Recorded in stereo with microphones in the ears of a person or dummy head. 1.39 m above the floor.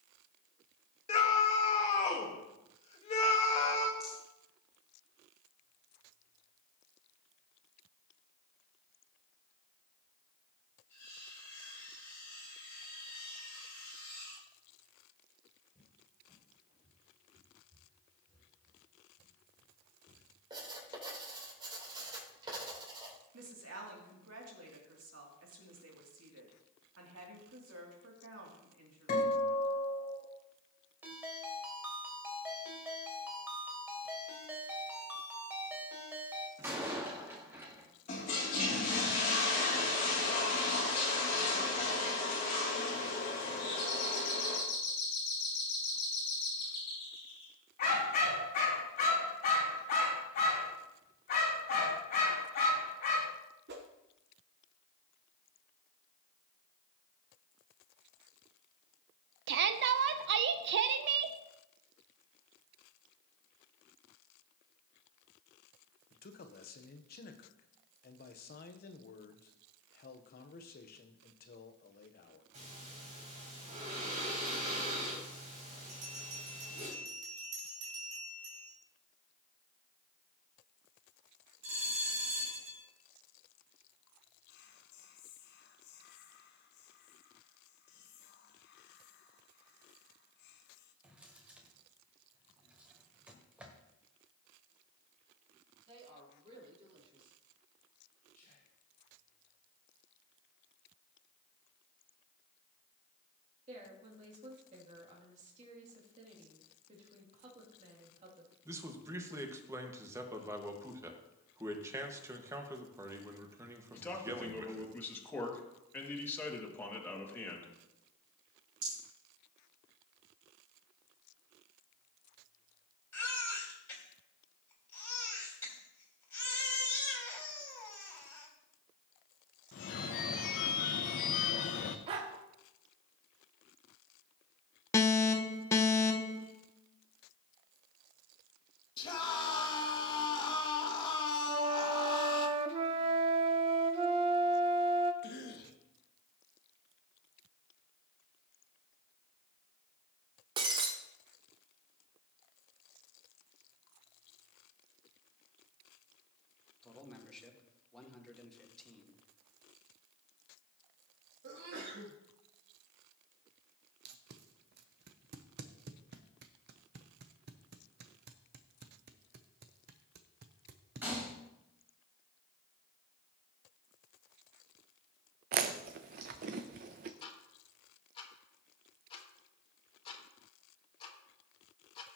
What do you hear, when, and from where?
1.1 s a scream: 30° left (ahead or behind), 1.6 m
4.0 s a rattle: centre (ahead or behind), 2.5 m
10.9 s cutlery clinking: 10° left (ahead or behind), 4.5 m
15.8 s a cupboard door: 20° right (ahead or behind), 5.5 m
20.5 s writing: 30° right (ahead or behind), 3.5 m
23.3 s a woman speaking: 75° right (ahead or behind), 2.5 m
29.1 s a guitar: 40° left (ahead or behind), 3 m
31.0 s a ringtone: 15° right (ahead or behind), 2.5 m
36.6 s a door slam: 15° right (ahead or behind), 1.6 m
38.1 s a toilet flushing: 40° left (ahead or behind), 3 m
43.6 s a doorbell: 25° left (ahead or behind), 3.5 m
47.8 s a dog barking: 45° left (ahead or behind), 4.5 m
53.7 s a whoosh: 55° right (ahead or behind), 1.1 m
59.5 s a shout: 65° right (ahead or behind), 0.7 m
66.1 s a man speaking: 45° left (ahead or behind), 0.9 m
72.5 s breathing: 35° right (ahead or behind), 2.5 m
75.9 s a bell: 85° right, 3 m
81.6 s a bell: 85° right, 5 m
84.5 s whispering: 55° left (ahead or behind), 0.9 m
91.0 s a drawer: 10° right (ahead or behind), 1.3 m
95.9 s a woman speaking: 35° right (ahead or behind), 3.5 m
98.3 s whispering: 40° left (ahead or behind), 1.1 m
103.7 s a woman speaking: 40° right (ahead or behind), 2.5 m
108.7 s a man speaking: 15° right (ahead or behind), 1.6 m
113.9 s a man speaking: 15° left (ahead or behind), 2 m
118.8 s a rattle: 60° right (ahead or behind), 5.5 m
123.1 s a baby crying: 15° left (ahead or behind), 3 m
129.7 s a phone ringing: 50° left (ahead or behind), 0.7 m
132.1 s a dog barking: 35° right (ahead or behind), 1.1 m
134.9 s an alarm: 15° left (ahead or behind), 1.2 m
139.0 s a scream: 30° left (ahead or behind), 2.0 m
141.5 s a flute: 35° right (ahead or behind), 0.8 m
145.2 s a cough: 60° left (ahead or behind), 1.6 m
150.6 s breaking glass: 20° right (ahead or behind), 0.8 m
156.8 s a man speaking: 5° left (ahead or behind), 1.6 m
161.4 s a sneeze: 75° right (ahead or behind), 3 m
164.1 s tape being pulled: 55° right (ahead or behind), 0.6 m
171.0 s a gunshot: 10° right (ahead or behind), 3.5 m
175.5 s chewing: 40° right (ahead or behind), 0.6 m
177.2 s ticking: 30° left (ahead or behind), 1.5 m